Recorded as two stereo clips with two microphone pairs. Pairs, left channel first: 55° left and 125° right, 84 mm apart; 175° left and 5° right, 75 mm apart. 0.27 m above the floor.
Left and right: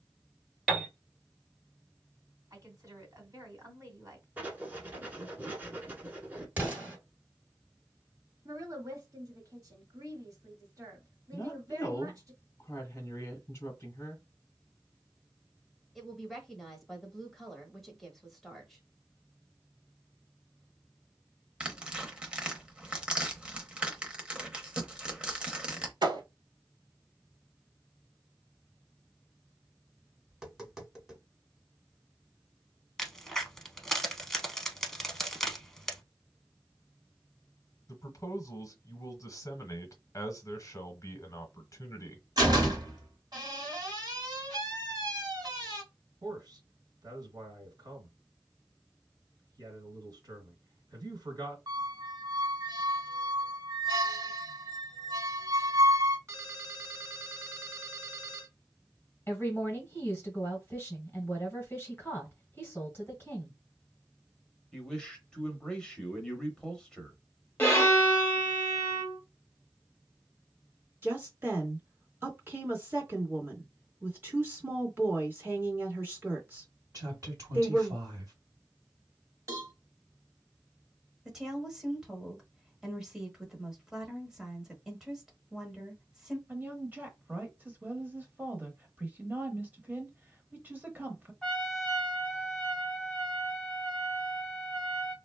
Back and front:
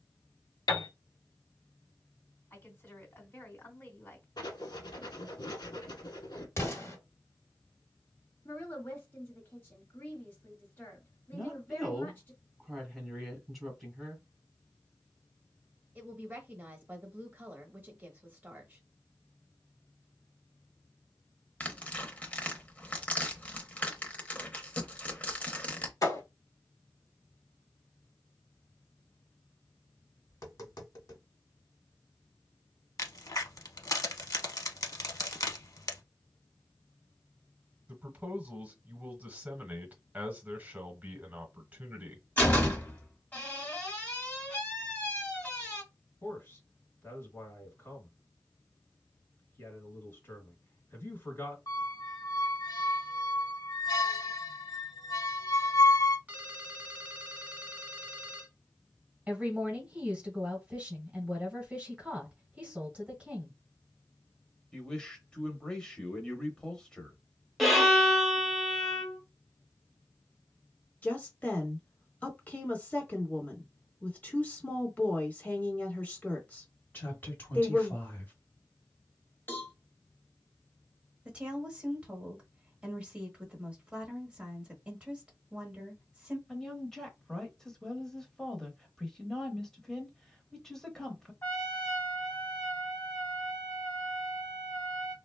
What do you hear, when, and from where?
0.7 s a piano: 155° left, 1.2 m
2.5 s a woman speaking: 155° right, 1.9 m
4.4 s writing: 170° left, 1.0 m
6.6 s an explosion: 175° left, 1.5 m
8.4 s a woman speaking: 135° right, 1.2 m
11.3 s a woman speaking: 85° left, 1.1 m
15.9 s a woman speaking: 35° right, 1.0 m
21.6 s tearing paper: 175° right, 0.7 m
26.0 s a thud: 150° right, 1.3 m
30.3 s tapping: 155° left, 1.1 m
33.0 s a crack: 140° left, 0.6 m
37.9 s a man speaking: 55° left, 1.2 m
42.4 s a door slam: 130° right, 1.4 m
46.2 s a man speaking: 135° right, 1.7 m
51.7 s a squeak: 160° right, 0.5 m
56.3 s a ringtone: 75° right, 1.1 m
59.3 s a woman speaking: 45° left, 1.5 m
64.7 s a man speaking: 120° left, 0.9 m
67.6 s a violin: 80° left, 1.1 m
71.0 s a woman speaking: 150° right, 1.2 m
76.9 s a woman speaking: 145° right, 1.8 m
79.5 s a cowbell: 140° right, 1.3 m
81.2 s a woman speaking: 55° right, 1.2 m
86.5 s a woman speaking: 120° right, 0.9 m
91.4 s a trumpet: 135° left, 1.2 m